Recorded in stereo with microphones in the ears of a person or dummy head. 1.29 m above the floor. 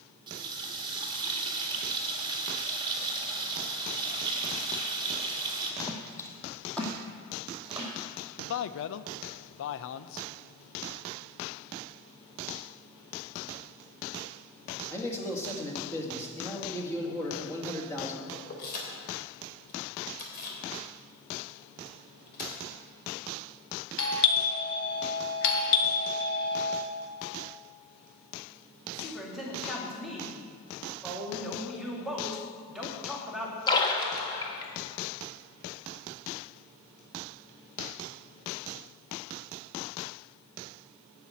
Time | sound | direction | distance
0.3 | a running tap | 25° right (ahead or behind) | 1.5 m
5.8 | footsteps | 20° left (ahead or behind) | 2 m
8.4 | a man speaking | 65° left (ahead or behind) | 0.6 m
14.9 | a man speaking | 10° left (ahead or behind) | 2 m
18.3 | keys jangling | 50° left (ahead or behind) | 3.5 m
24.0 | a doorbell | 60° left (ahead or behind) | 2 m
28.9 | a woman speaking | centre (ahead or behind) | 2.5 m
33.7 | a splash | 20° left (ahead or behind) | 1.6 m